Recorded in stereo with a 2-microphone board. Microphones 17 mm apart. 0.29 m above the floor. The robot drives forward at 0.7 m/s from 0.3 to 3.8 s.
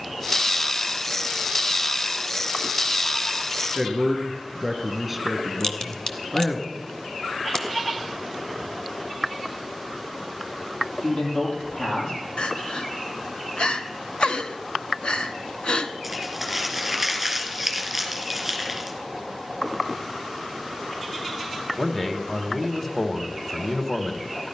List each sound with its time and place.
3.8 s a man speaking: 10° right (ahead or behind), 3.5 m
5.6 s a crack: 25° left (ahead or behind), 1.5 m
11.0 s a man speaking: 75° left (ahead or behind), 8 m
12.4 s crying: 65° left (ahead or behind), 1.0 m
16.0 s crumpling: 15° right (ahead or behind), 4 m
21.8 s a man speaking: 25° left (ahead or behind), 1.4 m